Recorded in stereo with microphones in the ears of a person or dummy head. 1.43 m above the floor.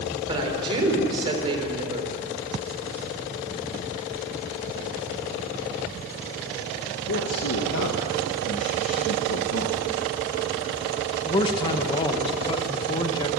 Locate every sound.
0.3 s a woman speaking: 30° right (ahead or behind), 3.5 m
6.9 s a man speaking: 75° left (ahead or behind), 2.0 m
11.2 s a man speaking: 25° left (ahead or behind), 1.2 m